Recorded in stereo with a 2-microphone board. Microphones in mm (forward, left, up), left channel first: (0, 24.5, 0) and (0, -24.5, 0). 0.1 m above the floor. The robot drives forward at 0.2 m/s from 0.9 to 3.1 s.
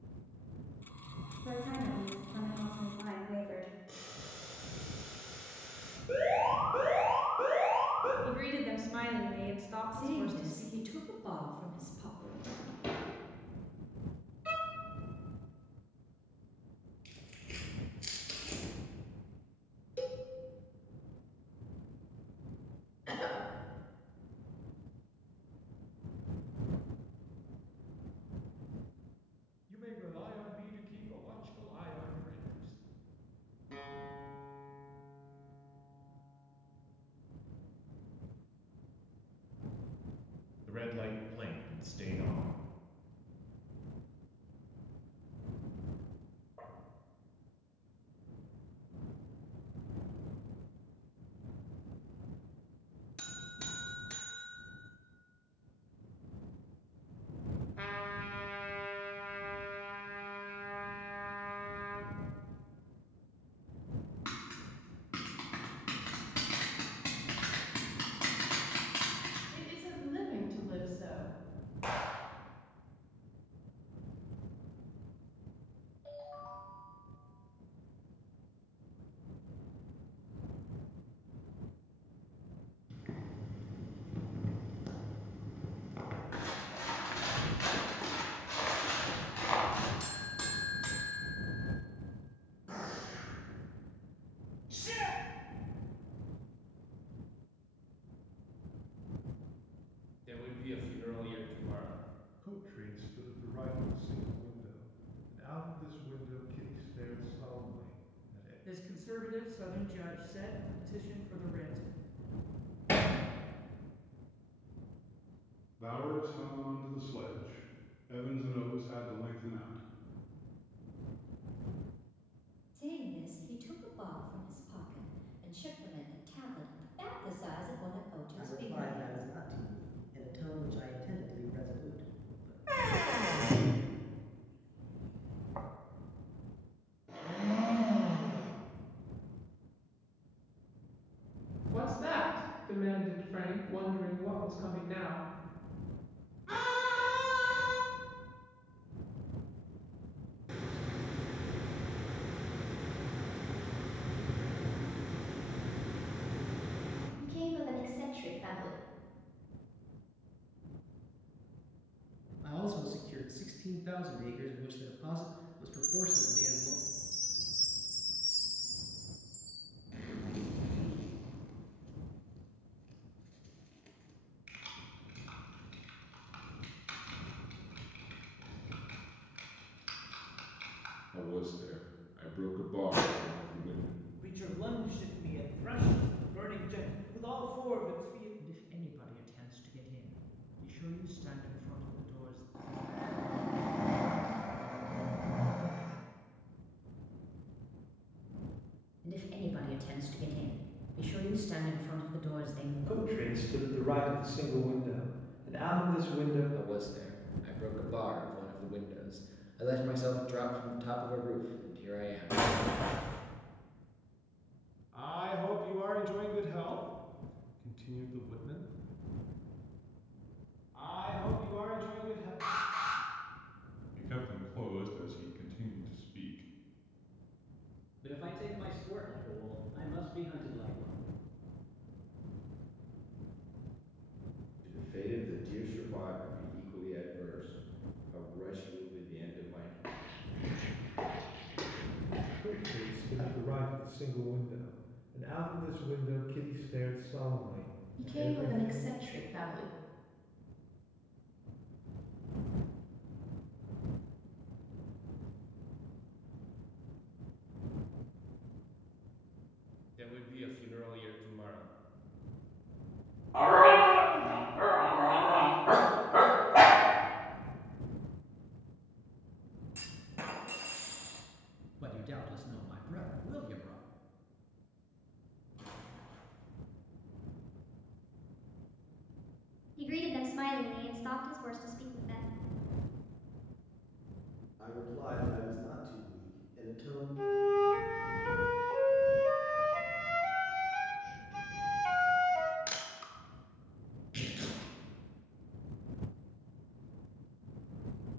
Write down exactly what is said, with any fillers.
Your China is gonna cost me five later. He greeted them smilingly and stopped his Saying horse to this, speak. He took a ball from his pocket. You may rely on me to keep a watchful eye on your enemies. The red light blinked and stayed on. It isn't living to live so. Shit! There will be a funeral here tomorrow. Coat Train stood at the right of a single window, and out of this window Kitty stared solemnly at it. This conservative Southern judge said in the petition for the writ, Bowers hung on to the sledge. Evans and Oates had to lengthen out. Saying this, he took a ball from his pocket and chipped them into a tablet about the size of one of Oates' I replied matters not to you, in a tone which I intended to be resolute. But What's that? Demanded Frank, wondering what was coming now. He came of an eccentric family. I also secured sixteen thousand acres in which the deposit was proportionately as long. I was there. I broke a bar from one of the women. Preacher lunged at me and thrust the burning jet with all four of its feet. And if anybody attempts to get in, be sure you stand in front of the doors. And if anybody attempts to get in, be sure you stand in front of the doors they move. Coat Train stood at the right of the single window, and out of this window... I was there. I broke a bar of one of the windows. I let myself drop from the top of a roof, and here I am. I hope you are enjoying good health, continued the woodman. I hope you are enjoying good health. He kept them closed as he continued to speak. But if I take my sport like a wolf, I must be hunted like one. Should the fate of the dear survivor be equally adverse, a rush will be the end of my... Coat Train stood at the right of the single window, and out of this window Kitty stared solemnly. He came of an eccentric family. There will be a funeral here tomorrow. But you doubtless know my brother, William Robb. He greeted them smilingly and stopped his horse to speak with them. I replied that I was not too weak, in a tone...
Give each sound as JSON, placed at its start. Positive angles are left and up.
{"t": 1.4, "sound": "a woman speaking", "side_deg": -15, "distance_m": 1.2}
{"t": 3.9, "sound": "boiling", "side_deg": 5, "distance_m": 1.1}
{"t": 6.1, "sound": "an alarm", "side_deg": 45, "distance_m": 2.5}
{"t": 8.2, "sound": "a woman speaking", "side_deg": -5, "distance_m": 1.3}
{"t": 9.9, "sound": "a woman speaking", "side_deg": 15, "distance_m": 1.5}
{"t": 12.2, "sound": "a drawer", "side_deg": 55, "distance_m": 1.7}
{"t": 14.4, "sound": "a violin", "side_deg": -25, "distance_m": 0.7}
{"t": 17.1, "sound": "tearing paper", "side_deg": 15, "distance_m": 1.6}
{"t": 20.0, "sound": "a cowbell", "side_deg": 35, "distance_m": 1.2}
{"t": 23.1, "sound": "a cough", "side_deg": 25, "distance_m": 1.4}
{"t": 29.7, "sound": "a man speaking", "side_deg": -5, "distance_m": 1.3}
{"t": 33.7, "sound": "a guitar", "side_deg": 20, "distance_m": 1.3}
{"t": 40.7, "sound": "a man speaking", "side_deg": -10, "distance_m": 1.1}
{"t": 46.6, "sound": "tapping", "side_deg": 60, "distance_m": 2.5}
{"t": 53.2, "sound": "a buzzer", "side_deg": 20, "distance_m": 0.7}
{"t": 57.8, "sound": "a trumpet", "side_deg": 30, "distance_m": 0.7}
{"t": 64.2, "sound": "tapping", "side_deg": 75, "distance_m": 1.8}
{"t": 69.5, "sound": "a woman speaking", "side_deg": -10, "distance_m": 1.7}
{"t": 71.8, "sound": "a clap", "side_deg": 35, "distance_m": 1.8}
{"t": 76.0, "sound": "a ringtone", "side_deg": 30, "distance_m": 2.5}
{"t": 82.9, "sound": "boiling", "side_deg": -25, "distance_m": 1.2}
{"t": 86.3, "sound": "footsteps", "side_deg": 60, "distance_m": 2.0}
{"t": 90.0, "sound": "a buzzer", "side_deg": 20, "distance_m": 1.9}
{"t": 92.7, "sound": "a gunshot", "side_deg": 40, "distance_m": 2.5}
{"t": 94.7, "sound": "a shout", "side_deg": 15, "distance_m": 1.8}
{"t": 100.3, "sound": "a man speaking", "side_deg": 0, "distance_m": 1.7}
{"t": 102.4, "sound": "a man speaking", "side_deg": -20, "distance_m": 1.1}
{"t": 108.7, "sound": "a woman speaking", "side_deg": 0, "distance_m": 1.5}
{"t": 112.9, "sound": "hammering", "side_deg": 50, "distance_m": 0.7}
{"t": 115.8, "sound": "a man speaking", "side_deg": 50, "distance_m": 2.0}
{"t": 122.8, "sound": "a woman speaking", "side_deg": 55, "distance_m": 2.5}
{"t": 128.4, "sound": "a man speaking", "side_deg": -30, "distance_m": 1.2}
{"t": 132.7, "sound": "a squeak", "side_deg": -65, "distance_m": 0.9}
{"t": 137.1, "sound": "a blender", "side_deg": 5, "distance_m": 1.2}
{"t": 141.7, "sound": "a woman speaking", "side_deg": 20, "distance_m": 1.7}
{"t": 146.5, "sound": "a scream", "side_deg": 5, "distance_m": 1.3}
{"t": 150.5, "sound": "a hiss", "side_deg": -15, "distance_m": 0.6}
{"t": 157.2, "sound": "a woman speaking", "side_deg": 40, "distance_m": 2.5}
{"t": 162.4, "sound": "a man speaking", "side_deg": -25, "distance_m": 1.2}
{"t": 165.7, "sound": "a chime", "side_deg": 5, "distance_m": 2.0}
{"t": 169.9, "sound": "a zipper", "side_deg": 30, "distance_m": 0.9}
{"t": 174.5, "sound": "keys jangling", "side_deg": -25, "distance_m": 1.2}
{"t": 181.1, "sound": "a man speaking", "side_deg": 10, "distance_m": 1.8}
{"t": 182.9, "sound": "a whoosh", "side_deg": 60, "distance_m": 0.6}
{"t": 184.2, "sound": "a man speaking", "side_deg": 35, "distance_m": 1.4}
{"t": 188.4, "sound": "a woman speaking", "side_deg": -20, "distance_m": 1.1}
{"t": 192.5, "sound": "a zipper", "side_deg": 30, "distance_m": 2.5}
{"t": 199.0, "sound": "a woman speaking", "side_deg": 25, "distance_m": 1.5}
{"t": 202.9, "sound": "a man speaking", "side_deg": 20, "distance_m": 2.0}
{"t": 206.5, "sound": "a man speaking", "side_deg": 0, "distance_m": 1.4}
{"t": 212.3, "sound": "an explosion", "side_deg": 60, "distance_m": 1.0}
{"t": 214.9, "sound": "a man speaking", "side_deg": 5, "distance_m": 1.3}
{"t": 220.7, "sound": "a man speaking", "side_deg": 45, "distance_m": 2.5}
{"t": 222.4, "sound": "an alarm", "side_deg": 0, "distance_m": 1.4}
{"t": 224.0, "sound": "a man speaking", "side_deg": 30, "distance_m": 1.5}
{"t": 228.0, "sound": "a man speaking", "side_deg": 20, "distance_m": 1.3}
{"t": 234.6, "sound": "a man speaking", "side_deg": 10, "distance_m": 1.4}
{"t": 239.8, "sound": "footsteps", "side_deg": 40, "distance_m": 1.9}
{"t": 242.4, "sound": "a man speaking", "side_deg": -40, "distance_m": 1.7}
{"t": 248.0, "sound": "a woman speaking", "side_deg": -15, "distance_m": 1.7}
{"t": 260.0, "sound": "a man speaking", "side_deg": 20, "distance_m": 1.1}
{"t": 263.3, "sound": "a dog barking", "side_deg": 75, "distance_m": 2.5}
{"t": 269.8, "sound": "a clunk", "side_deg": -50, "distance_m": 0.7}
{"t": 271.8, "sound": "a man speaking", "side_deg": -15, "distance_m": 1.1}
{"t": 275.6, "sound": "an explosion", "side_deg": 40, "distance_m": 1.5}
{"t": 279.8, "sound": "a woman speaking", "side_deg": 20, "distance_m": 1.1}
{"t": 284.6, "sound": "a man speaking", "side_deg": 20, "distance_m": 2.0}
{"t": 287.2, "sound": "a flute", "side_deg": 10, "distance_m": 0.6}
{"t": 292.7, "sound": "a camera shutter", "side_deg": 35, "distance_m": 0.6}
{"t": 294.1, "sound": "tearing paper", "side_deg": 20, "distance_m": 1.4}